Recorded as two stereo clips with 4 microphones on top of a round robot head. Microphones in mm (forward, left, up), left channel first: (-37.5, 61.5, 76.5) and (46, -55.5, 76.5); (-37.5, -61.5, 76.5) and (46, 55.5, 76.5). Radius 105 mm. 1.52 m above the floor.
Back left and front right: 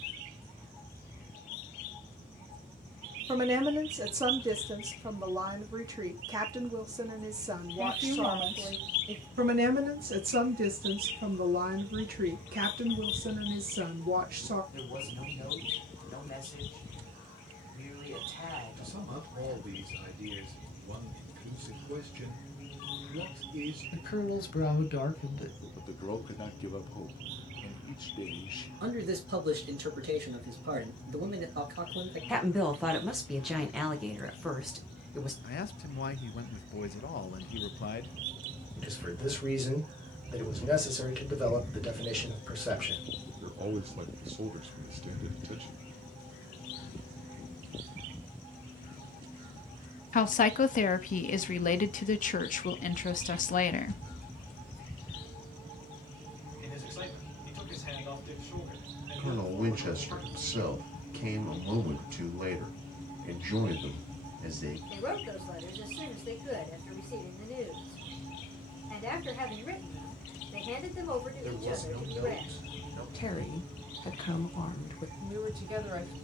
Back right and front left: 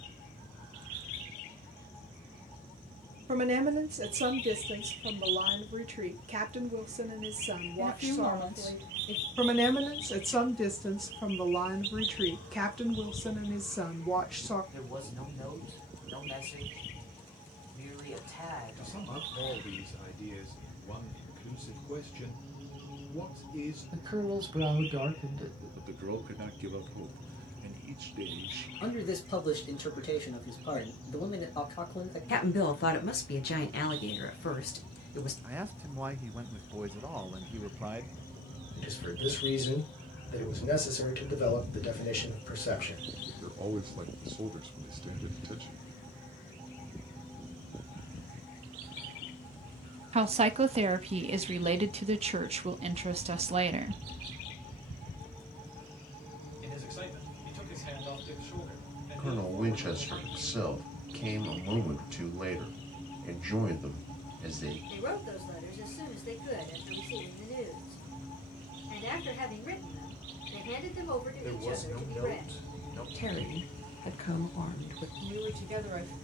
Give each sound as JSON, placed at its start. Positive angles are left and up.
{"t": 3.3, "sound": "a woman speaking", "azimuth_deg": 10, "distance_m": 1.2}
{"t": 7.8, "sound": "a woman speaking", "azimuth_deg": -135, "distance_m": 2.0}
{"t": 9.4, "sound": "a woman speaking", "azimuth_deg": -35, "distance_m": 1.5}
{"t": 14.7, "sound": "a man speaking", "azimuth_deg": 150, "distance_m": 2.5}
{"t": 18.8, "sound": "a man speaking", "azimuth_deg": -60, "distance_m": 1.5}
{"t": 23.9, "sound": "a woman speaking", "azimuth_deg": 115, "distance_m": 1.3}
{"t": 25.8, "sound": "a man speaking", "azimuth_deg": 65, "distance_m": 0.7}
{"t": 28.8, "sound": "a man speaking", "azimuth_deg": -65, "distance_m": 2.0}
{"t": 32.3, "sound": "a woman speaking", "azimuth_deg": -140, "distance_m": 1.1}
{"t": 35.4, "sound": "a man speaking", "azimuth_deg": 130, "distance_m": 0.6}
{"t": 38.8, "sound": "a man speaking", "azimuth_deg": -145, "distance_m": 2.0}
{"t": 43.4, "sound": "a man speaking", "azimuth_deg": -5, "distance_m": 0.5}
{"t": 50.1, "sound": "a woman speaking", "azimuth_deg": 100, "distance_m": 0.7}
{"t": 56.6, "sound": "a man speaking", "azimuth_deg": -160, "distance_m": 3.0}
{"t": 59.2, "sound": "a man speaking", "azimuth_deg": -30, "distance_m": 2.0}
{"t": 64.9, "sound": "a woman speaking", "azimuth_deg": -150, "distance_m": 2.0}
{"t": 71.4, "sound": "a man speaking", "azimuth_deg": -50, "distance_m": 2.0}
{"t": 73.1, "sound": "a woman speaking", "azimuth_deg": -175, "distance_m": 0.8}
{"t": 75.2, "sound": "a woman speaking", "azimuth_deg": 10, "distance_m": 2.0}